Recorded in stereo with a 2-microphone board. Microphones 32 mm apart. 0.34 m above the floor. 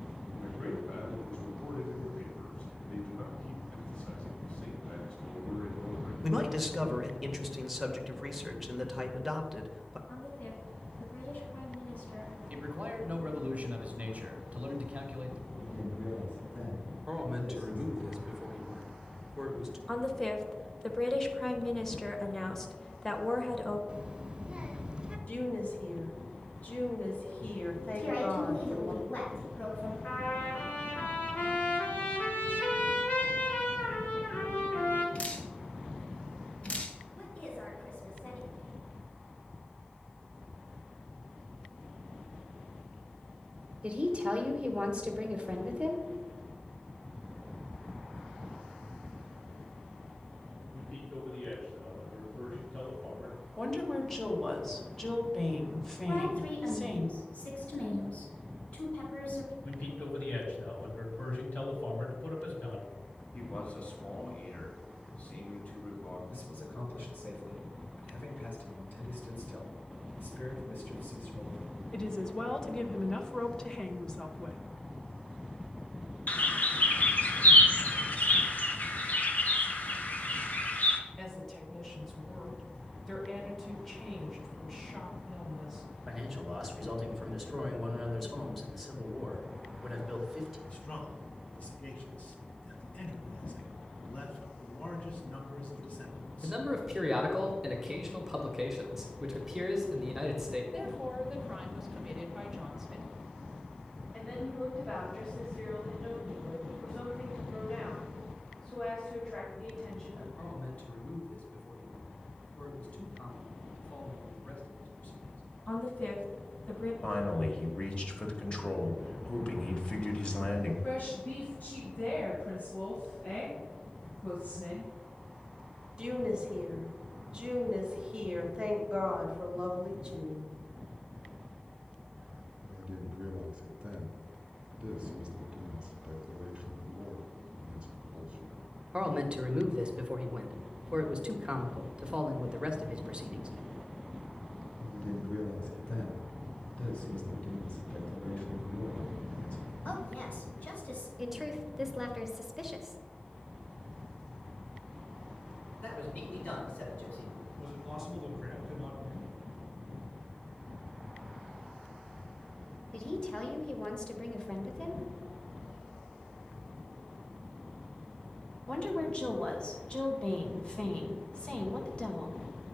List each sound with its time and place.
0.3 s a man speaking: 40° left (ahead or behind), 2 m
6.2 s a man speaking: centre (ahead or behind), 0.9 m
10.1 s a woman speaking: 70° left (ahead or behind), 3 m
12.5 s a man speaking: 45° right (ahead or behind), 1.2 m
15.5 s a man speaking: 70° left (ahead or behind), 3.5 m
17.1 s a man speaking: 10° right (ahead or behind), 1.3 m
19.9 s a woman speaking: 15° left (ahead or behind), 0.9 m
23.9 s a child speaking: 30° right (ahead or behind), 0.8 m
25.3 s a woman speaking: 50° left (ahead or behind), 1.5 m
27.9 s a woman speaking: 65° left (ahead or behind), 2.5 m
30.0 s a trumpet: 75° left (ahead or behind), 2.5 m
35.1 s dripping: 40° left (ahead or behind), 1.1 m
37.1 s a woman speaking: 60° left (ahead or behind), 2.5 m
43.8 s a woman speaking: 20° right (ahead or behind), 1.1 m
50.7 s a man speaking: 30° left (ahead or behind), 1.9 m
53.6 s a woman speaking: 15° left (ahead or behind), 1.3 m
56.1 s a woman speaking: 50° left (ahead or behind), 3 m
59.6 s a man speaking: 60° left (ahead or behind), 2.5 m
63.3 s a man speaking: 40° left (ahead or behind), 1.4 m
66.3 s a man speaking: 75° left (ahead or behind), 3.5 m
71.9 s a woman speaking: 20° left (ahead or behind), 0.8 m
76.3 s a bird: 50° left (ahead or behind), 0.8 m
81.2 s a woman speaking: 10° left (ahead or behind), 2 m
86.1 s a man speaking: 5° left (ahead or behind), 1.5 m
90.7 s a man speaking: 45° left (ahead or behind), 2 m
96.4 s a man speaking: 10° right (ahead or behind), 1.1 m
100.7 s a woman speaking: 10° right (ahead or behind), 1.2 m
104.1 s a woman speaking: 20° left (ahead or behind), 1.9 m
110.4 s a man speaking: 60° left (ahead or behind), 3 m
115.7 s a woman speaking: 55° left (ahead or behind), 2 m
117.0 s a man speaking: 35° left (ahead or behind), 1.4 m
120.8 s a woman speaking: 55° left (ahead or behind), 2.0 m
126.0 s a woman speaking: 25° right (ahead or behind), 1.5 m
132.6 s a man speaking: 25° right (ahead or behind), 1.0 m
138.9 s a man speaking: 30° right (ahead or behind), 0.9 m
144.8 s a man speaking: 45° left (ahead or behind), 2 m
149.8 s a woman speaking: 50° left (ahead or behind), 1.7 m
151.2 s a woman speaking: 5° right (ahead or behind), 0.9 m
155.8 s a man speaking: 65° left (ahead or behind), 3.5 m
157.6 s a man speaking: centre (ahead or behind), 2.5 m
162.9 s a woman speaking: 25° left (ahead or behind), 1.2 m
168.7 s a woman speaking: 35° left (ahead or behind), 1.6 m